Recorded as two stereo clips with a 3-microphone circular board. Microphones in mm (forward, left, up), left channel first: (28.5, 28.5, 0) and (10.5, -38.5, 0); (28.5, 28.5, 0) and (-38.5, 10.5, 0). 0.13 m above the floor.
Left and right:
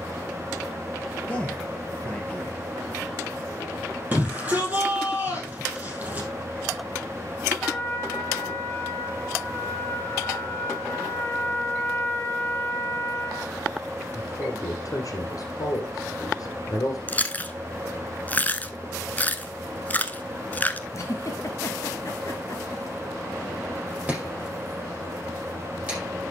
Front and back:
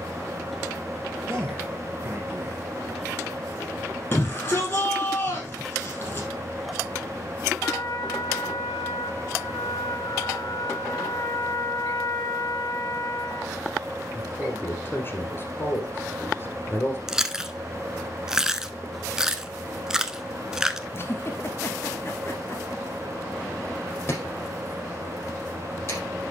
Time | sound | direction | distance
1.3 | a man speaking | 140° left | 3 m
4.1 | a shout | 40° right | 5 m
7.6 | a trumpet | 10° left | 4 m
14.2 | a man speaking | 65° left | 2.5 m
17.1 | chewing | 120° left | 0.8 m
20.9 | a giggle | 50° left | 2.0 m
24.1 | chopping | 30° right | 5 m